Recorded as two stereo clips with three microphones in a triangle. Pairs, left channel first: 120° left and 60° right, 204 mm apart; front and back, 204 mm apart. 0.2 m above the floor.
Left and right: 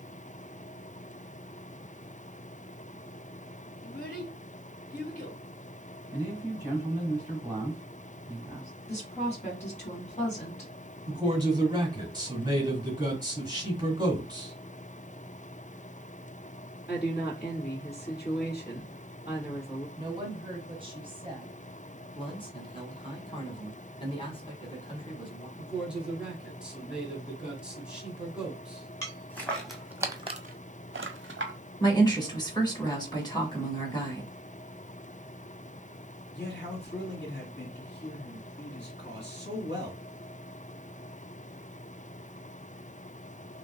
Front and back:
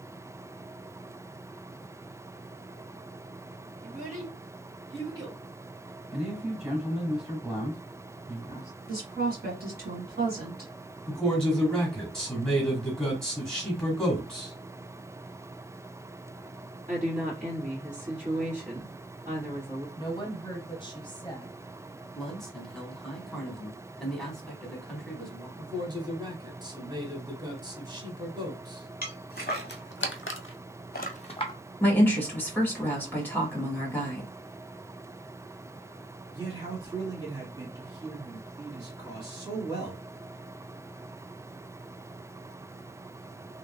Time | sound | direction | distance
3.8 | a child speaking | 145° left | 1.8 m
6.1 | a man speaking | 100° right | 1.6 m
8.9 | a woman speaking | 165° left | 1.7 m
11.1 | a man speaking | 85° right | 1.6 m
16.9 | a woman speaking | 135° left | 2 m
20.0 | a woman speaking | 35° right | 1.0 m
22.1 | a man speaking | 85° left | 1.1 m
25.6 | a man speaking | 140° right | 1.0 m
29.0 | footsteps | 45° left | 1.1 m
31.8 | a woman speaking | 70° left | 1.3 m
36.3 | a man speaking | 115° left | 2.5 m